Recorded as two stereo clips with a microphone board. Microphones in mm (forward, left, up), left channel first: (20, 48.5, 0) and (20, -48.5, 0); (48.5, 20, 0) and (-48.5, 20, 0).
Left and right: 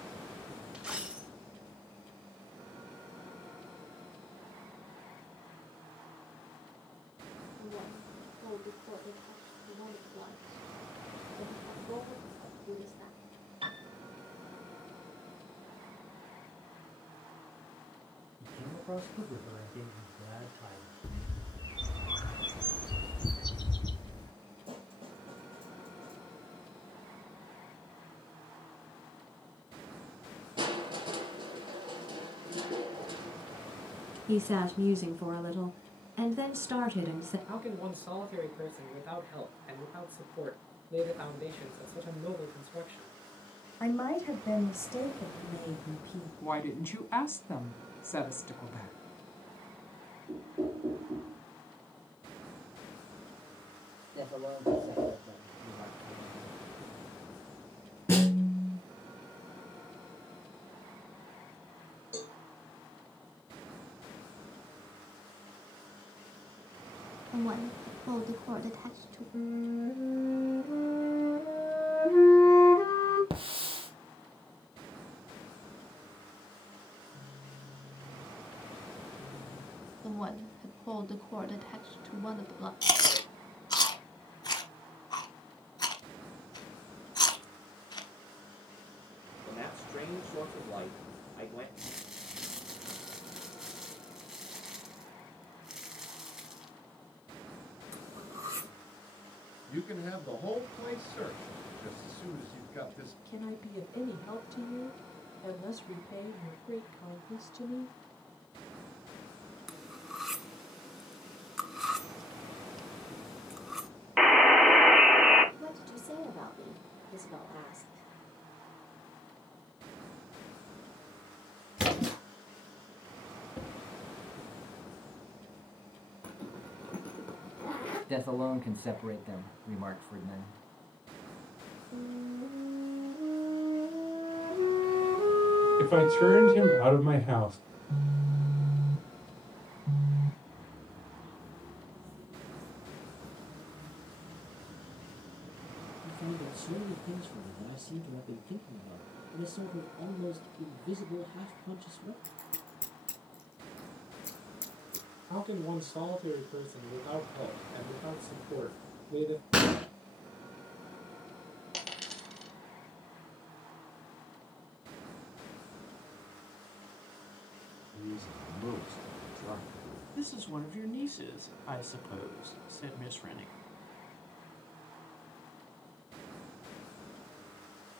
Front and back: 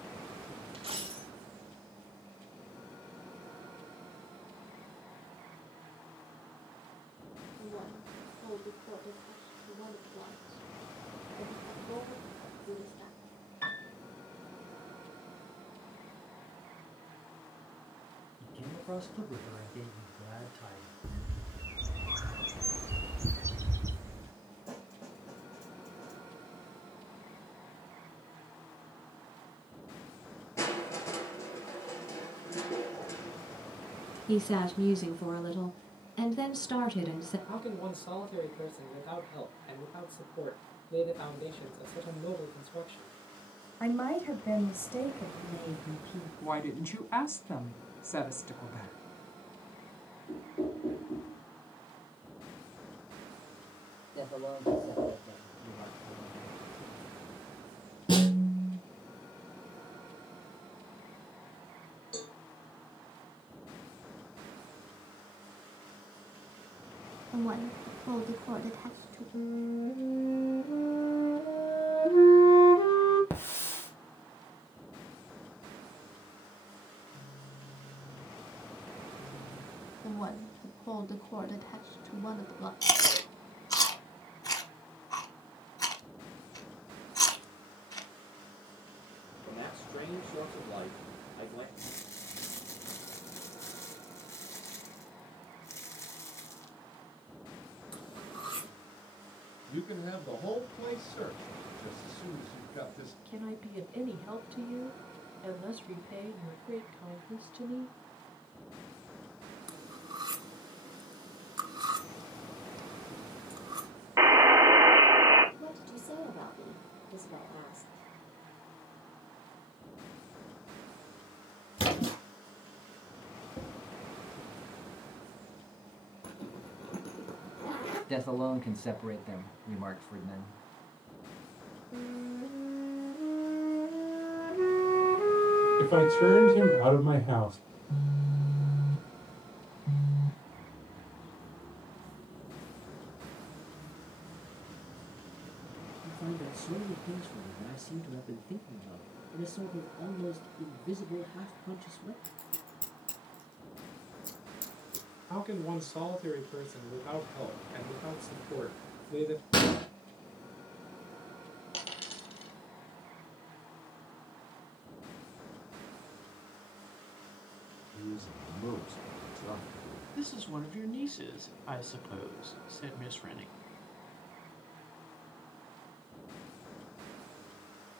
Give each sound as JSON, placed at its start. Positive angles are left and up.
{"t": 0.7, "sound": "a dropped coin", "azimuth_deg": -170, "distance_m": 1.2}
{"t": 7.6, "sound": "a woman speaking", "azimuth_deg": -35, "distance_m": 4.5}
{"t": 13.6, "sound": "a piano", "azimuth_deg": -65, "distance_m": 2.5}
{"t": 18.4, "sound": "a man speaking", "azimuth_deg": -85, "distance_m": 1.2}
{"t": 21.0, "sound": "a bird", "azimuth_deg": 125, "distance_m": 0.6}
{"t": 24.7, "sound": "a snare drum", "azimuth_deg": -100, "distance_m": 3.5}
{"t": 30.6, "sound": "crushing", "azimuth_deg": -60, "distance_m": 1.7}
{"t": 34.3, "sound": "a woman speaking", "azimuth_deg": -35, "distance_m": 1.9}
{"t": 37.5, "sound": "a man speaking", "azimuth_deg": -15, "distance_m": 3.0}
{"t": 43.8, "sound": "a woman speaking", "azimuth_deg": 50, "distance_m": 1.9}
{"t": 46.4, "sound": "a woman speaking", "azimuth_deg": 45, "distance_m": 1.1}
{"t": 50.3, "sound": "knocking", "azimuth_deg": -30, "distance_m": 4.0}
{"t": 54.1, "sound": "a man speaking", "azimuth_deg": -40, "distance_m": 4.5}
{"t": 58.1, "sound": "a snare drum", "azimuth_deg": 25, "distance_m": 4.5}
{"t": 62.1, "sound": "a cowbell", "azimuth_deg": -20, "distance_m": 5.5}
{"t": 67.3, "sound": "a woman speaking", "azimuth_deg": -130, "distance_m": 1.4}
{"t": 69.3, "sound": "a flute", "azimuth_deg": 25, "distance_m": 4.5}
{"t": 73.3, "sound": "a hiss", "azimuth_deg": -65, "distance_m": 1.7}
{"t": 76.9, "sound": "a phone buzzing", "azimuth_deg": 5, "distance_m": 3.5}
{"t": 80.0, "sound": "a woman speaking", "azimuth_deg": 15, "distance_m": 1.2}
{"t": 82.8, "sound": "chewing", "azimuth_deg": 50, "distance_m": 0.9}
{"t": 89.5, "sound": "a man speaking", "azimuth_deg": 25, "distance_m": 5.5}
{"t": 91.8, "sound": "crumpling", "azimuth_deg": -10, "distance_m": 1.4}
{"t": 97.9, "sound": "cutlery clinking", "azimuth_deg": -30, "distance_m": 3.5}
{"t": 99.7, "sound": "a man speaking", "azimuth_deg": 25, "distance_m": 3.0}
{"t": 103.2, "sound": "a woman speaking", "azimuth_deg": 115, "distance_m": 1.3}
{"t": 109.7, "sound": "cutlery clinking", "azimuth_deg": -175, "distance_m": 1.2}
{"t": 114.2, "sound": "a buzzer", "azimuth_deg": -175, "distance_m": 1.4}
{"t": 115.5, "sound": "a woman speaking", "azimuth_deg": 5, "distance_m": 5.5}
{"t": 121.8, "sound": "a splash", "azimuth_deg": -5, "distance_m": 4.5}
{"t": 123.6, "sound": "a thud", "azimuth_deg": 10, "distance_m": 1.5}
{"t": 126.2, "sound": "a zipper", "azimuth_deg": 15, "distance_m": 3.0}
{"t": 128.1, "sound": "a man speaking", "azimuth_deg": -65, "distance_m": 1.3}
{"t": 131.9, "sound": "a flute", "azimuth_deg": -75, "distance_m": 1.9}
{"t": 135.8, "sound": "a man speaking", "azimuth_deg": 5, "distance_m": 4.5}
{"t": 137.7, "sound": "a phone buzzing", "azimuth_deg": -35, "distance_m": 5.0}
{"t": 140.5, "sound": "footsteps", "azimuth_deg": -5, "distance_m": 2.5}
{"t": 146.0, "sound": "a man speaking", "azimuth_deg": -80, "distance_m": 3.5}
{"t": 152.2, "sound": "scissors", "azimuth_deg": 25, "distance_m": 4.0}
{"t": 155.3, "sound": "a man speaking", "azimuth_deg": -85, "distance_m": 3.0}
{"t": 159.5, "sound": "a gunshot", "azimuth_deg": -10, "distance_m": 1.8}
{"t": 161.7, "sound": "a dropped coin", "azimuth_deg": 5, "distance_m": 2.0}
{"t": 167.9, "sound": "a man speaking", "azimuth_deg": -15, "distance_m": 6.5}
{"t": 170.2, "sound": "a woman speaking", "azimuth_deg": 60, "distance_m": 1.2}